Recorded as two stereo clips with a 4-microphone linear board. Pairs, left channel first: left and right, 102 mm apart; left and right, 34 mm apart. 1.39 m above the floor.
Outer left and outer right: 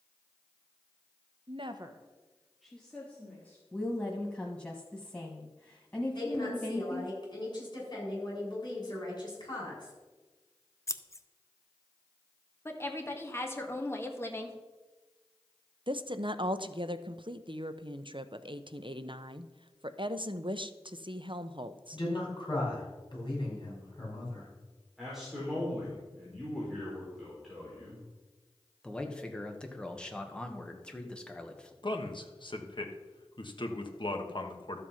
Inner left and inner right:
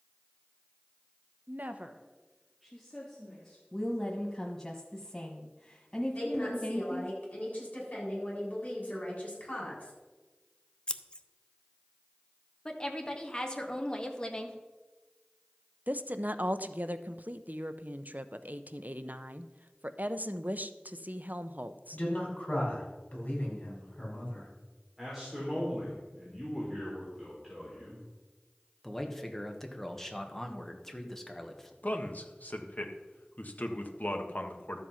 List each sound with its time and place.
1.5 s a woman speaking: 65° right (ahead or behind), 1.0 m; by 3.6 s 15° left (ahead or behind), 3 m
3.7 s a woman speaking: 15° left (ahead or behind), 1.3 m
6.1 s a woman speaking: 40° left (ahead or behind), 7 m
10.9 s scissors: 30° left (ahead or behind), 0.6 m
12.7 s a woman speaking: 25° left (ahead or behind), 1.7 m
15.9 s a woman speaking: 55° right (ahead or behind), 0.6 m
21.9 s a man speaking: 50° left (ahead or behind), 5 m
25.0 s a man speaking: 5° right (ahead or behind), 4 m
28.8 s a man speaking: 10° left (ahead or behind), 1.5 m
31.8 s a man speaking: 50° left (ahead or behind), 1.5 m